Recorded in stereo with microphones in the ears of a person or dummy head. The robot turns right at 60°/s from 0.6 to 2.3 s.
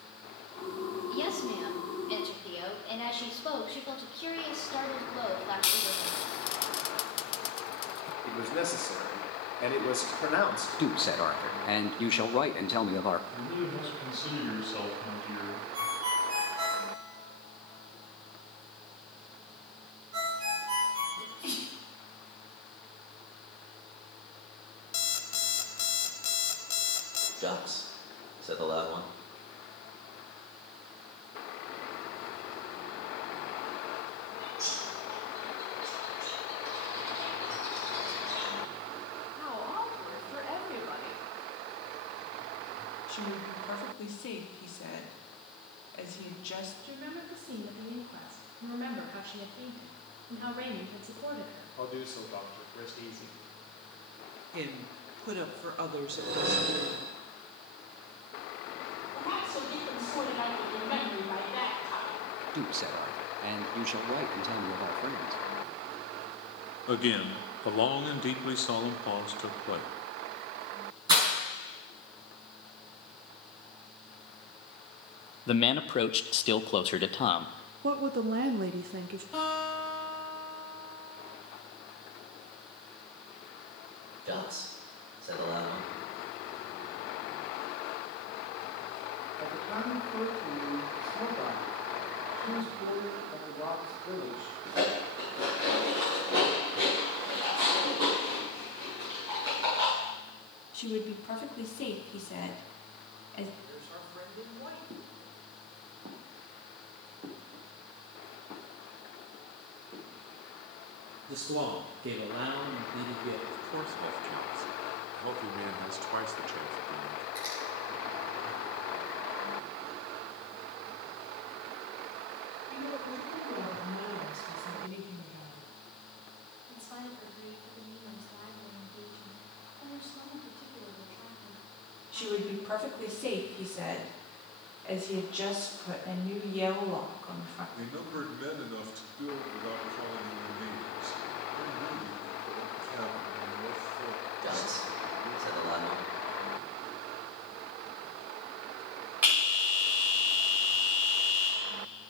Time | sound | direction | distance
1.1 | a woman speaking | 80° left | 3 m
5.6 | frying | 35° left (ahead or behind) | 0.6 m
8.2 | a man speaking | 55° left (ahead or behind) | 1.8 m
10.8 | a man speaking | 30° left (ahead or behind) | 0.8 m
13.3 | a man speaking | centre (ahead or behind) | 8.5 m
15.7 | a ringtone | 45° right (ahead or behind) | 6.5 m
21.2 | a sneeze | 10° right (ahead or behind) | 8 m
24.9 | an alarm clock | 45° left (ahead or behind) | 1.0 m
27.4 | a man speaking | 30° right (ahead or behind) | 2 m
34.4 | a bird | 20° right (ahead or behind) | 4 m
39.4 | a woman speaking | 10° right (ahead or behind) | 2.5 m
43.1 | a woman speaking | 80° left | 2.5 m
46.8 | a woman speaking | 55° right (ahead or behind) | 1.7 m
51.8 | a man speaking | 45° left (ahead or behind) | 2.5 m
54.5 | a woman speaking | 65° right (ahead or behind) | 1.6 m
56.1 | a whoosh | 55° right (ahead or behind) | 1.3 m
59.1 | a woman speaking | 25° left (ahead or behind) | 4.5 m
62.5 | a man speaking | 50° right (ahead or behind) | 0.7 m
66.9 | a man speaking | 65° left (ahead or behind) | 1.1 m
71.1 | breaking glass | 25° right (ahead or behind) | 7.5 m
75.5 | a man speaking | 40° left (ahead or behind) | 0.6 m
77.8 | a woman speaking | 55° right (ahead or behind) | 0.6 m
79.3 | a guitar | centre (ahead or behind) | 7.5 m
84.2 | a man speaking | 55° right (ahead or behind) | 5.5 m
89.4 | a man speaking | centre (ahead or behind) | 7 m
94.7 | dishes clattering | 25° right (ahead or behind) | 8 m
100.7 | a woman speaking | 60° left (ahead or behind) | 2 m
103.6 | a man speaking | 75° right (ahead or behind) | 4 m
104.9 | footsteps | 55° right (ahead or behind) | 2.5 m
111.3 | a man speaking | 80° right | 1.4 m
113.5 | a man speaking | 60° right (ahead or behind) | 1.0 m
117.3 | a finger snap | 20° right (ahead or behind) | 4 m
122.7 | a woman speaking | 55° right (ahead or behind) | 4 m
126.7 | a woman speaking | 10° right (ahead or behind) | 6.5 m
132.1 | a woman speaking | 5° right (ahead or behind) | 4 m
137.8 | a man speaking | 75° right (ahead or behind) | 3 m
144.4 | a man speaking | 80° right | 3.5 m
149.2 | a bell | 10° right (ahead or behind) | 6 m